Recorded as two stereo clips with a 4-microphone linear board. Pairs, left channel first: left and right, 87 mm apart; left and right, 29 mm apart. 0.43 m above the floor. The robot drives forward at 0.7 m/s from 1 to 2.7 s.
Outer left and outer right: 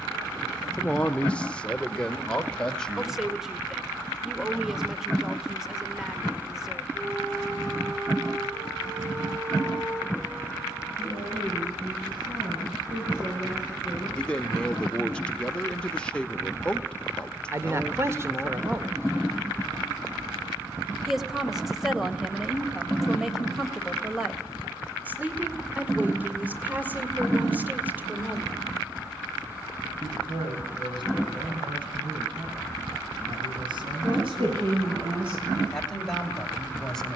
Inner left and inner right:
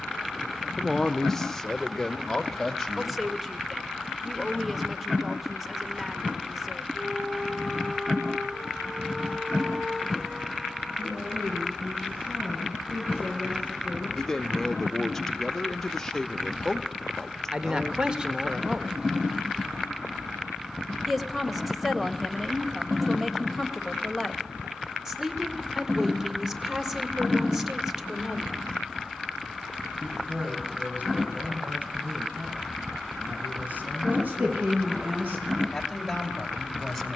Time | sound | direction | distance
0.8 | a man speaking | 15° left (ahead or behind) | 0.8 m
3.0 | a woman speaking | 5° right (ahead or behind) | 1.4 m
6.9 | a flute | 80° right | 7.5 m
11.0 | a woman speaking | 65° right (ahead or behind) | 6.5 m
14.2 | a man speaking | 10° left (ahead or behind) | 0.8 m
17.5 | a man speaking | 30° right (ahead or behind) | 1.0 m
21.1 | a woman speaking | 5° right (ahead or behind) | 1.7 m
25.1 | a woman speaking | 20° right (ahead or behind) | 2 m
30.0 | a man speaking | 70° right (ahead or behind) | 4.5 m
34.0 | a woman speaking | 75° right (ahead or behind) | 8.5 m
35.7 | a man speaking | 5° left (ahead or behind) | 3 m